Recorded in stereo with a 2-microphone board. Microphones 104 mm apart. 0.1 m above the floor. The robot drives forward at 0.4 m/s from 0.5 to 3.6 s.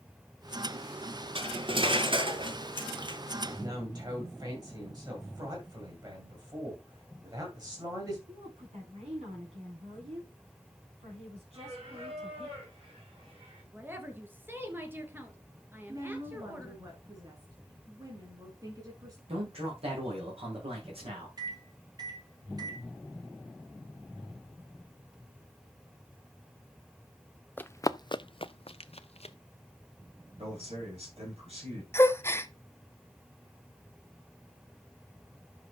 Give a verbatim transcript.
Gnome Toad fancied himself frightfully bad before, without the slightest... You won't put that rain on again, will you? For he was just going to hit... Whatever you say, my dear Count, I am at your order. What possessed her. Women will think it a person. Don't drop that oil upon the blankets now. Belisarius then proceeded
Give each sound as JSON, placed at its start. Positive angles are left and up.
{"t": 1.4, "sound": "cutlery clinking", "side_deg": -55, "distance_m": 1.2}
{"t": 3.4, "sound": "a man speaking", "side_deg": -40, "distance_m": 6.5}
{"t": 8.3, "sound": "a woman speaking", "side_deg": -80, "distance_m": 8.5}
{"t": 11.5, "sound": "singing", "side_deg": -60, "distance_m": 8.0}
{"t": 13.7, "sound": "a woman speaking", "side_deg": -20, "distance_m": 2.0}
{"t": 15.9, "sound": "a woman speaking", "side_deg": -40, "distance_m": 7.5}
{"t": 19.3, "sound": "a man speaking", "side_deg": -65, "distance_m": 6.5}
{"t": 21.4, "sound": "a microwave", "side_deg": -40, "distance_m": 3.0}
{"t": 27.6, "sound": "running footsteps", "side_deg": 15, "distance_m": 0.5}
{"t": 30.4, "sound": "a man speaking", "side_deg": -75, "distance_m": 8.5}
{"t": 31.9, "sound": "a gasp", "side_deg": 25, "distance_m": 0.7}